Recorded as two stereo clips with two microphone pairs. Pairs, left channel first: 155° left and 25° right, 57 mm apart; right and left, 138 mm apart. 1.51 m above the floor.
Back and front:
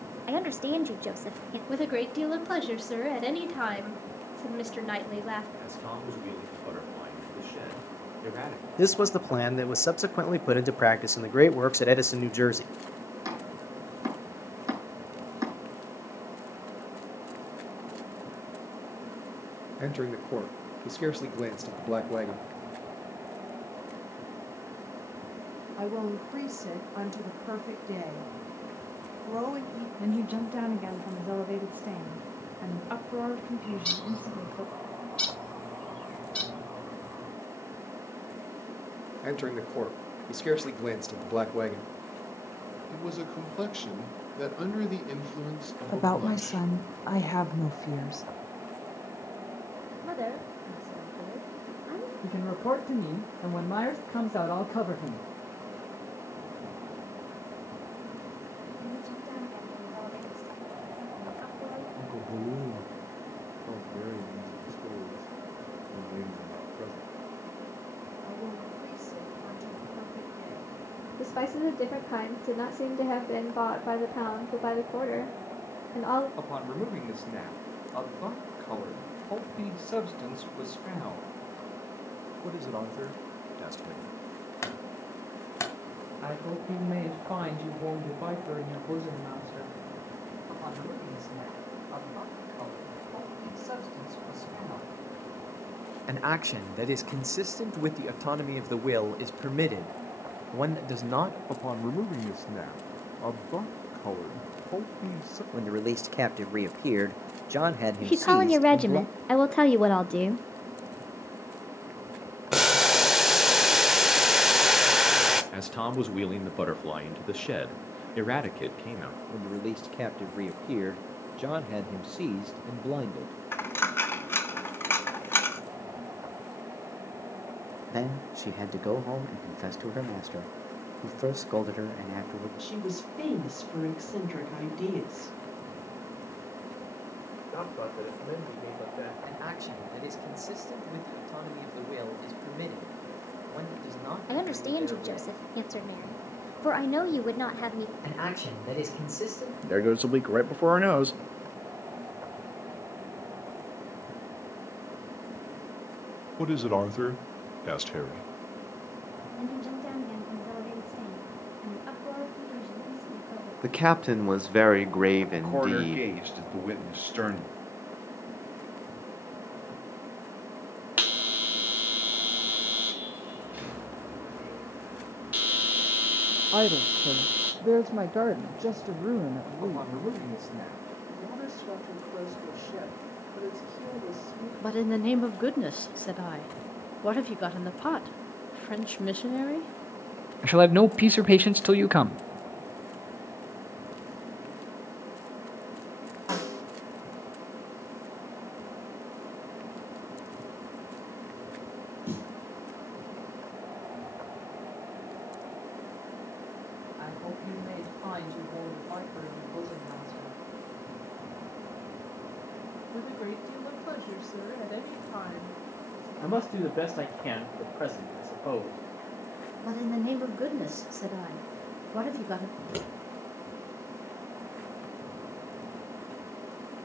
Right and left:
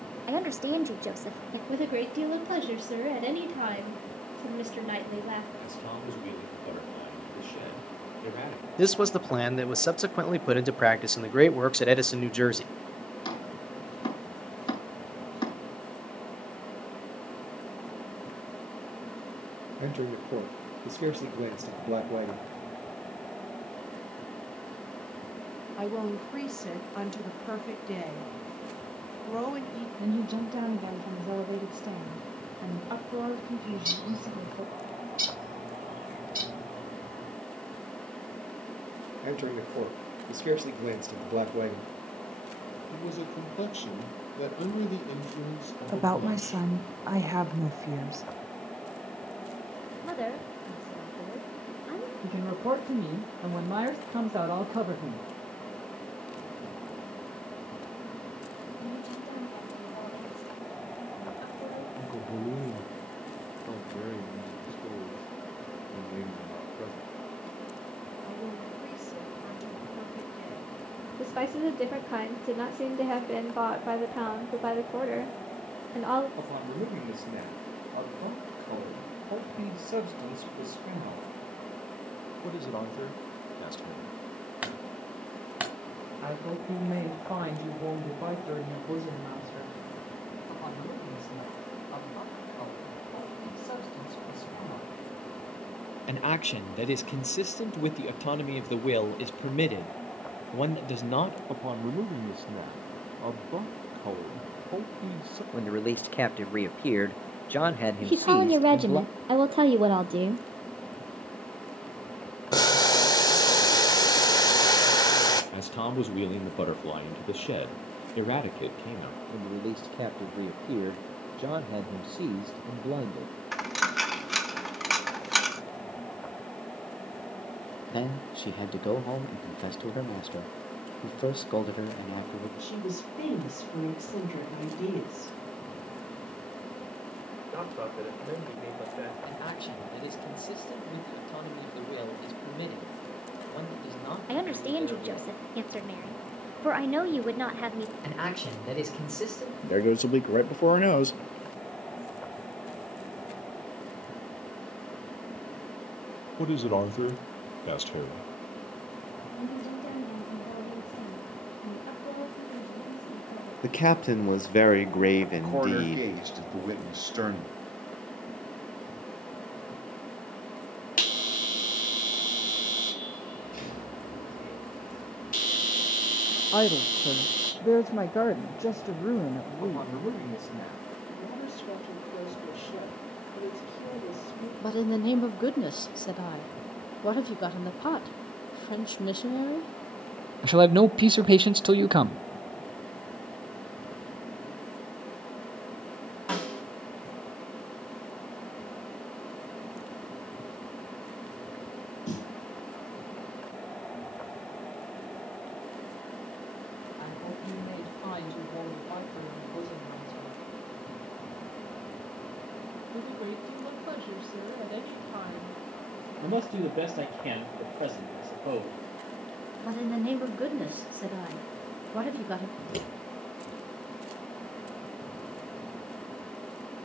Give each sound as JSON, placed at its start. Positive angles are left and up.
{"t": 0.3, "sound": "a woman speaking", "azimuth_deg": 20, "distance_m": 0.9}
{"t": 1.7, "sound": "a woman speaking", "azimuth_deg": 65, "distance_m": 2.5}
{"t": 5.6, "sound": "a man speaking", "azimuth_deg": -70, "distance_m": 4.5}
{"t": 8.8, "sound": "a man speaking", "azimuth_deg": -175, "distance_m": 0.6}
{"t": 13.2, "sound": "chopping", "azimuth_deg": -35, "distance_m": 6.0}
{"t": 19.8, "sound": "a man speaking", "azimuth_deg": 65, "distance_m": 1.0}
{"t": 25.8, "sound": "a woman speaking", "azimuth_deg": -5, "distance_m": 2.0}
{"t": 30.0, "sound": "a woman speaking", "azimuth_deg": 30, "distance_m": 2.5}
{"t": 33.6, "sound": "a bird", "azimuth_deg": 80, "distance_m": 3.0}
{"t": 39.2, "sound": "a man speaking", "azimuth_deg": 70, "distance_m": 1.8}
{"t": 42.9, "sound": "a man speaking", "azimuth_deg": -125, "distance_m": 1.9}
{"t": 45.9, "sound": "a woman speaking", "azimuth_deg": 160, "distance_m": 0.9}
{"t": 50.0, "sound": "a woman speaking", "azimuth_deg": -5, "distance_m": 1.1}
{"t": 52.2, "sound": "a man speaking", "azimuth_deg": 150, "distance_m": 1.7}
{"t": 58.8, "sound": "a woman speaking", "azimuth_deg": -40, "distance_m": 6.0}
{"t": 62.0, "sound": "a man speaking", "azimuth_deg": -10, "distance_m": 1.2}
{"t": 68.2, "sound": "a woman speaking", "azimuth_deg": 0, "distance_m": 3.0}
{"t": 71.2, "sound": "a woman speaking", "azimuth_deg": 175, "distance_m": 1.2}
{"t": 76.4, "sound": "a man speaking", "azimuth_deg": 80, "distance_m": 2.0}
{"t": 82.4, "sound": "a man speaking", "azimuth_deg": -35, "distance_m": 1.2}
{"t": 84.6, "sound": "a clunk", "azimuth_deg": 170, "distance_m": 2.5}
{"t": 86.2, "sound": "a woman speaking", "azimuth_deg": 20, "distance_m": 1.9}
{"t": 90.5, "sound": "a man speaking", "azimuth_deg": -40, "distance_m": 6.5}
{"t": 96.1, "sound": "a man speaking", "azimuth_deg": -55, "distance_m": 0.7}
{"t": 101.5, "sound": "a man speaking", "azimuth_deg": 130, "distance_m": 0.5}
{"t": 105.5, "sound": "a man speaking", "azimuth_deg": -15, "distance_m": 0.6}
{"t": 108.0, "sound": "a woman speaking", "azimuth_deg": 90, "distance_m": 0.5}
{"t": 112.5, "sound": "boiling", "azimuth_deg": -100, "distance_m": 1.3}
{"t": 115.5, "sound": "a man speaking", "azimuth_deg": -130, "distance_m": 0.7}
{"t": 119.3, "sound": "a man speaking", "azimuth_deg": 45, "distance_m": 0.6}
{"t": 123.5, "sound": "a dropped coin", "azimuth_deg": 180, "distance_m": 1.2}
{"t": 127.9, "sound": "a man speaking", "azimuth_deg": -35, "distance_m": 1.1}
{"t": 132.6, "sound": "a woman speaking", "azimuth_deg": -120, "distance_m": 4.0}
{"t": 137.5, "sound": "a man speaking", "azimuth_deg": 170, "distance_m": 4.5}
{"t": 139.2, "sound": "a man speaking", "azimuth_deg": -35, "distance_m": 1.9}
{"t": 144.3, "sound": "a woman speaking", "azimuth_deg": 170, "distance_m": 0.9}
{"t": 148.0, "sound": "a man speaking", "azimuth_deg": -175, "distance_m": 4.0}
{"t": 149.6, "sound": "a man speaking", "azimuth_deg": -85, "distance_m": 0.6}
{"t": 156.4, "sound": "a man speaking", "azimuth_deg": -130, "distance_m": 1.0}
{"t": 159.4, "sound": "a woman speaking", "azimuth_deg": -115, "distance_m": 2.0}
{"t": 163.6, "sound": "a man speaking", "azimuth_deg": -95, "distance_m": 0.8}
{"t": 165.3, "sound": "a man speaking", "azimuth_deg": 30, "distance_m": 2.5}
{"t": 171.0, "sound": "a bell", "azimuth_deg": -85, "distance_m": 3.0}
{"t": 176.5, "sound": "a woman speaking", "azimuth_deg": -20, "distance_m": 0.5}
{"t": 179.6, "sound": "a man speaking", "azimuth_deg": -20, "distance_m": 2.5}
{"t": 181.1, "sound": "a woman speaking", "azimuth_deg": -50, "distance_m": 4.0}
{"t": 184.6, "sound": "a woman speaking", "azimuth_deg": -145, "distance_m": 0.8}
{"t": 190.4, "sound": "a man speaking", "azimuth_deg": 35, "distance_m": 0.6}
{"t": 196.3, "sound": "a snare drum", "azimuth_deg": -10, "distance_m": 3.0}
{"t": 202.1, "sound": "a snare drum", "azimuth_deg": -70, "distance_m": 2.5}
{"t": 207.0, "sound": "a woman speaking", "azimuth_deg": -40, "distance_m": 6.5}
{"t": 212.9, "sound": "a woman speaking", "azimuth_deg": 145, "distance_m": 2.5}
{"t": 216.2, "sound": "a man speaking", "azimuth_deg": 115, "distance_m": 1.9}
{"t": 219.6, "sound": "a woman speaking", "azimuth_deg": 10, "distance_m": 1.9}
{"t": 222.6, "sound": "scissors", "azimuth_deg": -80, "distance_m": 5.0}